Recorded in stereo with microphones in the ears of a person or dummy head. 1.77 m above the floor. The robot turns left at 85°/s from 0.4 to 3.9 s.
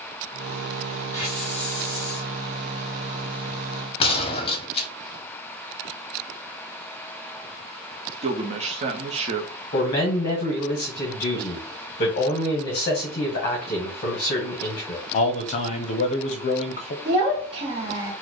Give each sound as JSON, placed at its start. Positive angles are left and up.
{"t": 1.1, "sound": "a hiss", "azimuth_deg": -160, "distance_m": 1.3}
{"t": 4.0, "sound": "a gunshot", "side_deg": 40, "distance_m": 0.7}
{"t": 8.2, "sound": "a man speaking", "side_deg": -35, "distance_m": 0.7}
{"t": 9.7, "sound": "a man speaking", "side_deg": 30, "distance_m": 1.0}
{"t": 15.1, "sound": "a man speaking", "side_deg": 45, "distance_m": 0.7}
{"t": 17.1, "sound": "a child speaking", "side_deg": -30, "distance_m": 0.8}